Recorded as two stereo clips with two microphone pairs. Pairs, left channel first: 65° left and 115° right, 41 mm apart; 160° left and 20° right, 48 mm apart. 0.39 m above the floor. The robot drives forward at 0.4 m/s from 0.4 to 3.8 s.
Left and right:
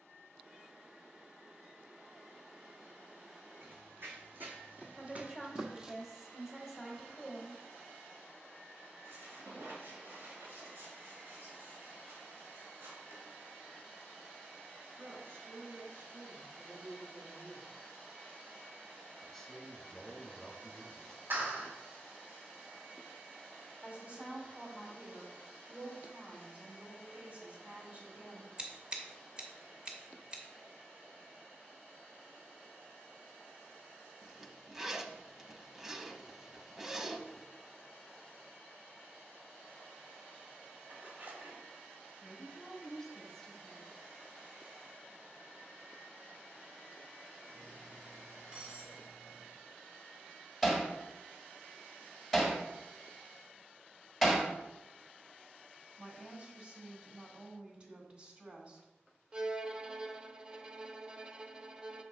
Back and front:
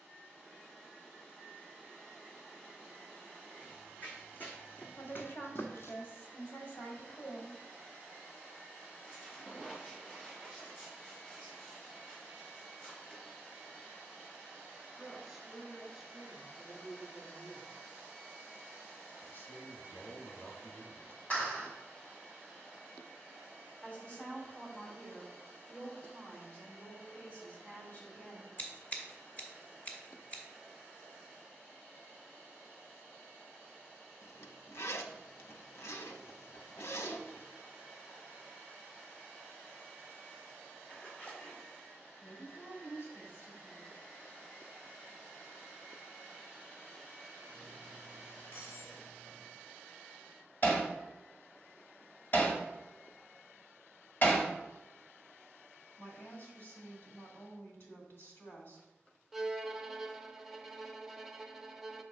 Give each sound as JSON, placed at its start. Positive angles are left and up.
{"t": 3.6, "sound": "running footsteps", "azimuth_deg": -140, "distance_m": 1.6}
{"t": 4.9, "sound": "a woman speaking", "azimuth_deg": 165, "distance_m": 1.8}
{"t": 9.1, "sound": "a squeak", "azimuth_deg": -130, "distance_m": 3.0}
{"t": 15.0, "sound": "a woman speaking", "azimuth_deg": -115, "distance_m": 2.5}
{"t": 19.2, "sound": "a man speaking", "azimuth_deg": 140, "distance_m": 2.0}
{"t": 21.3, "sound": "a clap", "azimuth_deg": -140, "distance_m": 2.0}
{"t": 23.8, "sound": "a woman speaking", "azimuth_deg": -155, "distance_m": 2.0}
{"t": 28.6, "sound": "scissors", "azimuth_deg": -165, "distance_m": 1.1}
{"t": 34.2, "sound": "a zipper", "azimuth_deg": 170, "distance_m": 0.5}
{"t": 40.9, "sound": "a zipper", "azimuth_deg": -145, "distance_m": 1.4}
{"t": 42.2, "sound": "a woman speaking", "azimuth_deg": 145, "distance_m": 2.5}
{"t": 47.5, "sound": "cutlery clinking", "azimuth_deg": -175, "distance_m": 3.0}
{"t": 50.6, "sound": "hammering", "azimuth_deg": 160, "distance_m": 1.5}
{"t": 56.0, "sound": "a woman speaking", "azimuth_deg": -175, "distance_m": 1.9}
{"t": 59.3, "sound": "a violin", "azimuth_deg": -90, "distance_m": 0.5}